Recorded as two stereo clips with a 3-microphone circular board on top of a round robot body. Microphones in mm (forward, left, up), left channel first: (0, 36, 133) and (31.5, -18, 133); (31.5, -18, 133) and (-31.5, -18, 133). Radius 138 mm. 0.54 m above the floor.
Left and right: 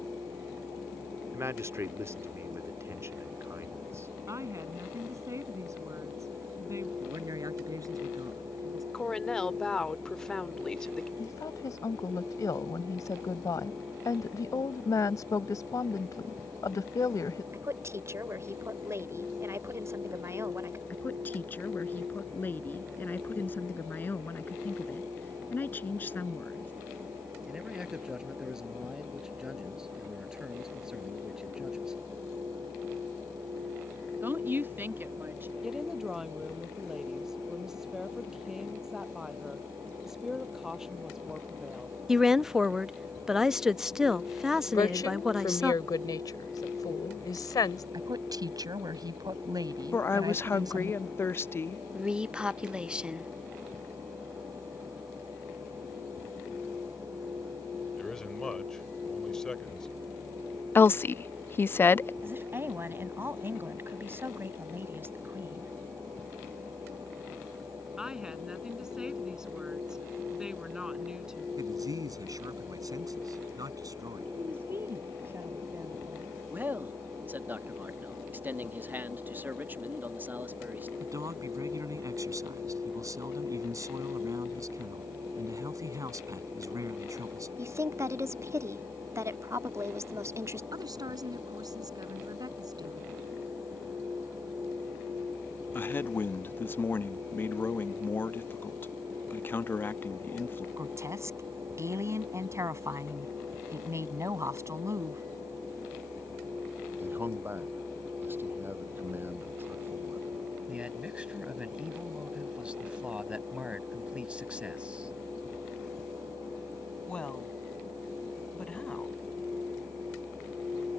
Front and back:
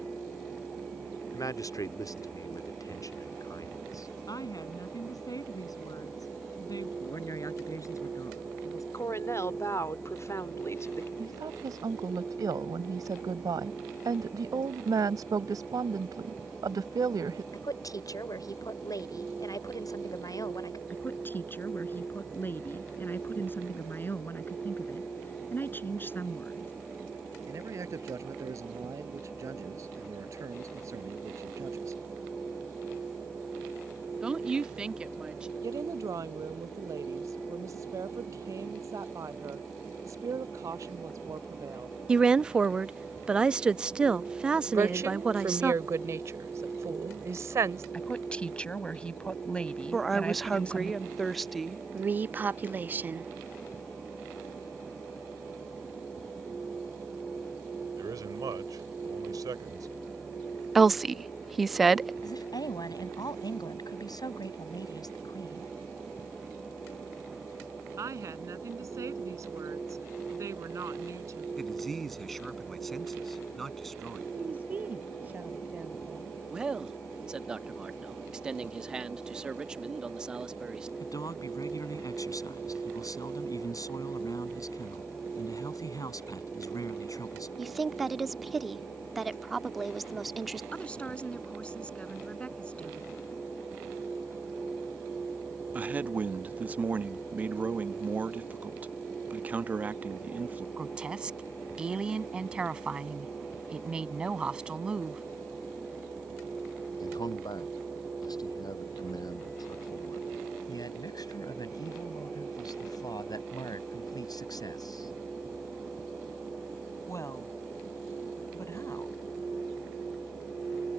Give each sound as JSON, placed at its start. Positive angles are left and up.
{"t": 1.3, "sound": "a man speaking", "azimuth_deg": -20}
{"t": 4.3, "sound": "a woman speaking", "azimuth_deg": -20}
{"t": 7.0, "sound": "a man speaking", "azimuth_deg": -35}
{"t": 8.9, "sound": "a woman speaking", "azimuth_deg": 40}
{"t": 11.2, "sound": "a woman speaking", "azimuth_deg": 155}
{"t": 17.5, "sound": "a woman speaking", "azimuth_deg": -20}
{"t": 20.9, "sound": "a woman speaking", "azimuth_deg": 60}
{"t": 27.5, "sound": "a man speaking", "azimuth_deg": -140}
{"t": 34.2, "sound": "a woman speaking", "azimuth_deg": -105}
{"t": 35.6, "sound": "a woman speaking", "azimuth_deg": -145}
{"t": 42.1, "sound": "a woman speaking", "azimuth_deg": -130}
{"t": 44.7, "sound": "a woman speaking", "azimuth_deg": 135}
{"t": 47.9, "sound": "a woman speaking", "azimuth_deg": -75}
{"t": 49.9, "sound": "a woman speaking", "azimuth_deg": 90}
{"t": 51.9, "sound": "a woman speaking", "azimuth_deg": -130}
{"t": 58.0, "sound": "a man speaking", "azimuth_deg": -160}
{"t": 60.8, "sound": "a woman speaking", "azimuth_deg": 95}
{"t": 62.2, "sound": "a woman speaking", "azimuth_deg": -5}
{"t": 68.0, "sound": "a woman speaking", "azimuth_deg": -140}
{"t": 71.6, "sound": "a man speaking", "azimuth_deg": -85}
{"t": 74.3, "sound": "a woman speaking", "azimuth_deg": -115}
{"t": 76.5, "sound": "a man speaking", "azimuth_deg": -105}
{"t": 81.0, "sound": "a man speaking", "azimuth_deg": -30}
{"t": 87.6, "sound": "a woman speaking", "azimuth_deg": -90}
{"t": 90.7, "sound": "a woman speaking", "azimuth_deg": -70}
{"t": 95.7, "sound": "a man speaking", "azimuth_deg": 135}
{"t": 100.8, "sound": "a woman speaking", "azimuth_deg": -105}
{"t": 107.0, "sound": "a man speaking", "azimuth_deg": -5}
{"t": 110.7, "sound": "a man speaking", "azimuth_deg": 10}
{"t": 117.1, "sound": "a woman speaking", "azimuth_deg": 45}